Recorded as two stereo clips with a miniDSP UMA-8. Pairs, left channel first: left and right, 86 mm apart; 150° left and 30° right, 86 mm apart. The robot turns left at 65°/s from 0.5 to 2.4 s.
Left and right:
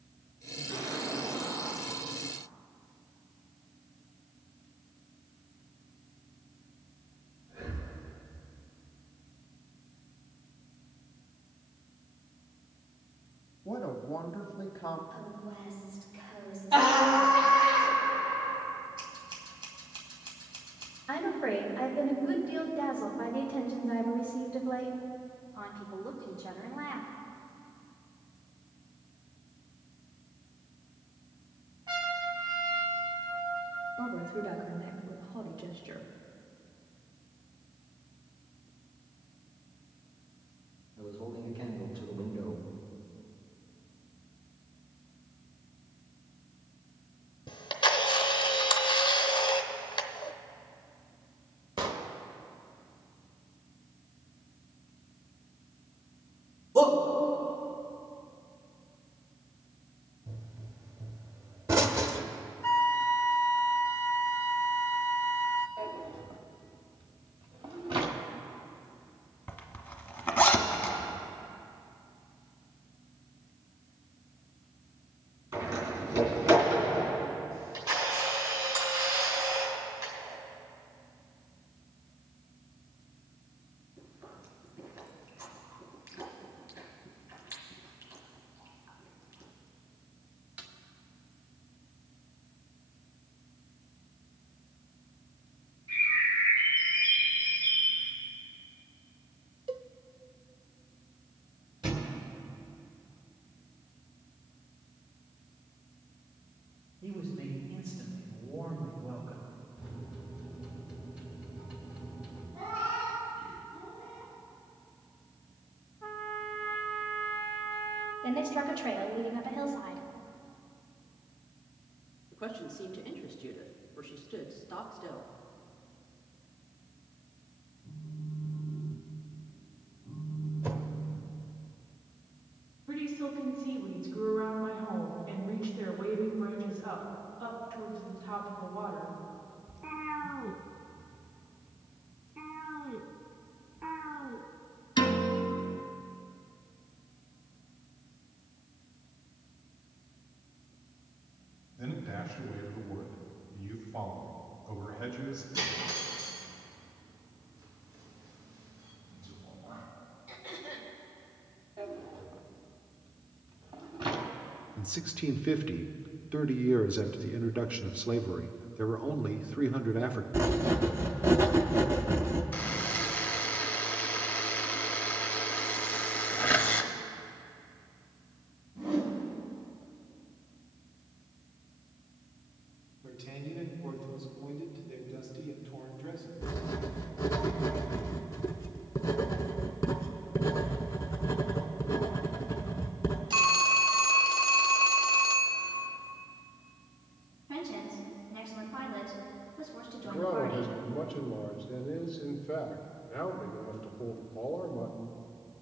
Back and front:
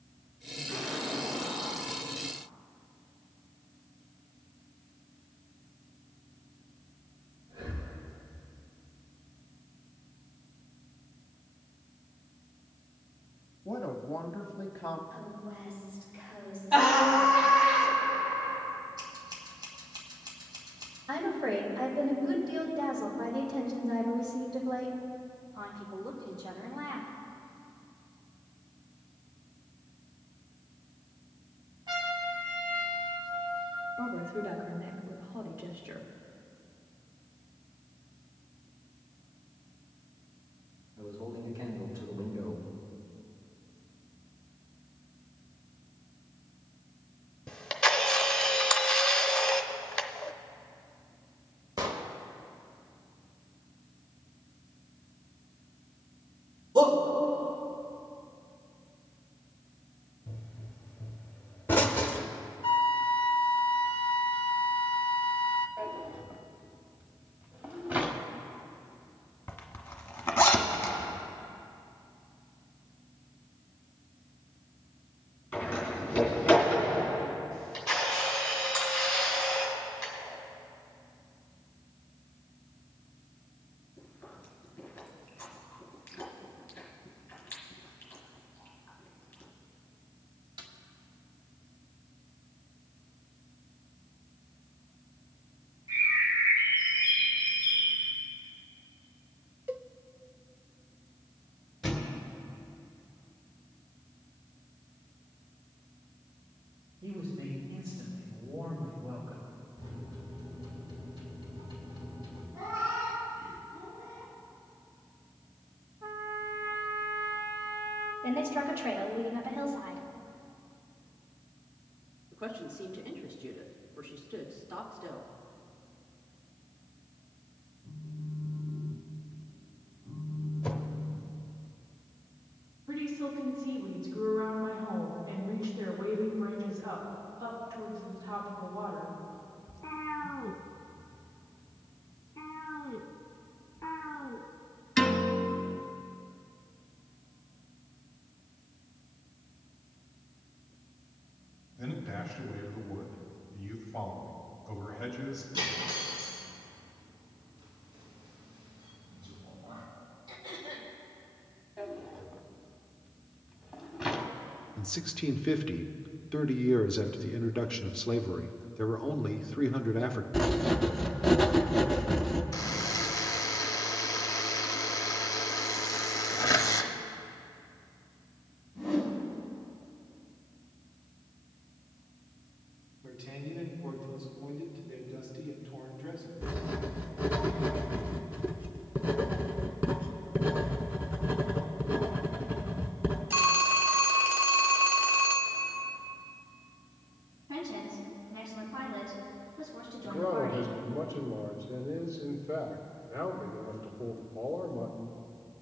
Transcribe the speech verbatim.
What a wonderfully com A West Coast Ah! I'm afraid I've been a good deal dazzled by the attentions I've received of late. Pond people looked at each other and laughed. Barbara threw back her neck with a haughty gesture. I was holding a candle to the window. He was made instantly and warmly welcome. Then they struck a trail leading up a hillside. The question seemed to interest Judith, for she stood stock still. Pretty silken seaweeds grew around my home and reached their waving branches up, up towards the top of the water. Ow! Ow! Ow! Then it dashed away over the wood, the youth following, over hedges. In sixteen fifty, thirty years after the introduction of slavery, there were only three hundred Africans. D'Artagnan and Porthos pointed to their dusty and torn dresses. Princeps, an excellent pilot, was forced to join the, the party. Has been much enlarged and is, in fact, now big enough to hold all our mutton,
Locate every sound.
0.7 s an explosion: 75° left, 4.5 m; by 1.8 s straight ahead, 4.5 m
7.5 s breathing: 45° right, 3.5 m
13.7 s a woman speaking: 95° left, 0.8 m
15.1 s a woman speaking: 95° right, 5 m
16.7 s a scream: 110° right, 4.5 m
19.0 s scissors: 65° right, 2 m
21.1 s a woman speaking: 20° right, 2.5 m
25.5 s a woman speaking: 60° right, 3 m
31.9 s a trumpet: 60° right, 3.5 m
34.0 s a woman speaking: 85° right, 1.7 m
41.0 s a man speaking: 75° right, 4 m
47.5 s a camera shutter: 70° left, 0.7 m
51.8 s an explosion: 70° right, 1.1 m
56.8 s a shout: 40° right, 2.5 m
60.3 s a pop: 145° right, 0.9 m
62.6 s a flute: 150° left, 0.5 m
65.8 s a drawer: 100° right, 1.3 m
69.5 s a zipper: 130° left, 1.1 m
75.5 s a door slam: 135° right, 4 m
77.5 s a camera shutter: 125° right, 5 m
84.0 s chewing: 140° right, 3 m
90.6 s a snare drum: 20° right, 1.3 m
95.9 s a bird: 75° right, 3.5 m
99.7 s a cowbell: 95° right, 0.5 m
101.8 s a thud: 120° right, 2.5 m
107.0 s a man speaking: 45° right, 3 m
109.8 s a microwave: 15° right, 3 m
112.5 s a cat meowing: 85° right, 3 m
116.0 s a trumpet: 15° left, 1.5 m
118.2 s a woman speaking: 90° right, 2.0 m
122.3 s a woman speaking: 20° left, 1.3 m
127.8 s a phone buzzing: 50° right, 1.6 m
130.6 s a whoosh: 140° right, 1.1 m
132.9 s a woman speaking: 70° right, 4.5 m
139.7 s a cat meowing: 155° right, 1.2 m
145.0 s a piano: 65° left, 1.4 m
151.8 s a man speaking: 120° right, 4 m
155.5 s cutlery clinking: 50° right, 3.5 m
160.3 s throat clearing: 25° right, 2 m
161.8 s a drawer: 115° right, 1.3 m
164.8 s a man speaking: 140° right, 0.6 m
170.3 s writing: 120° right, 0.7 m
172.5 s a buzzer: 150° left, 0.6 m
178.8 s a whoosh: 115° right, 3.5 m
183.0 s a man speaking: 105° right, 4 m
186.4 s writing: 35° left, 1.0 m
193.3 s a phone ringing: 90° right, 1.1 m
197.5 s a woman speaking: 65° right, 5 m
200.0 s a man speaking: 10° left, 2 m